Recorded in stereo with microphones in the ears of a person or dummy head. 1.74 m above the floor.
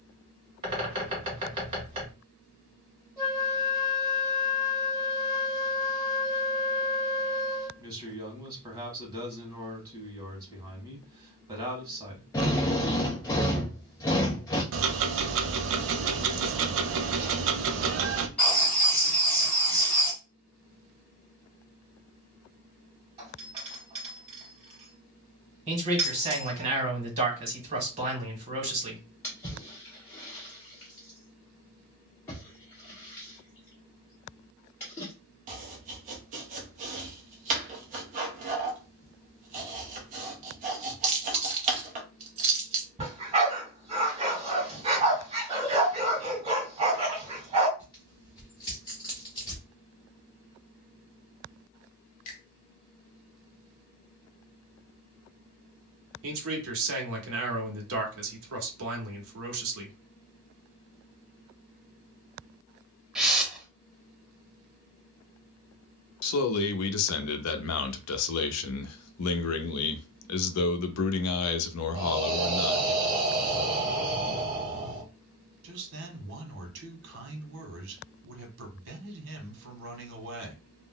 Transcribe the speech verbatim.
Mister Young was perhaps a dozen or two yards behind me, but out of sight. Ainge rapier sang like an arrow in the dark as he thrust blindly and ferociously. Ainge rapier sang like an arrow in the dark as he thrust blindly and ferociously. Slowly we descended that mount of desolation, lingeringly, as though the brooding eyes of Norhala were not. Just then one or two kind words would have prevented him from running away.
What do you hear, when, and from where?
0.6 s a bird: 30° right (ahead or behind), 1.6 m
3.2 s a flute: 15° right (ahead or behind), 1.3 m
7.8 s a man speaking: 20° right (ahead or behind), 1.3 m
12.3 s a drill: 15° left (ahead or behind), 0.6 m
14.7 s ticking: 75° right (ahead or behind), 0.5 m
18.4 s writing: 5° left (ahead or behind), 0.9 m
23.2 s a doorbell: 30° right (ahead or behind), 1.3 m
25.7 s a man speaking: 35° right (ahead or behind), 1.4 m
29.2 s a splash: 15° left (ahead or behind), 0.9 m
35.5 s chopping: 40° right (ahead or behind), 0.8 m
41.0 s chewing: 35° right (ahead or behind), 1.0 m
43.0 s a dog barking: 30° right (ahead or behind), 2.0 m
47.8 s tearing paper: 20° left (ahead or behind), 1.3 m
52.2 s a finger snap: 45° left (ahead or behind), 0.8 m
56.2 s a man speaking: 75° right (ahead or behind), 1.0 m
63.1 s a whoosh: centre (ahead or behind), 0.6 m
66.2 s a man speaking: 85° left, 0.6 m
71.9 s breathing: 40° right (ahead or behind), 1.9 m
75.6 s a man speaking: 70° right (ahead or behind), 1.2 m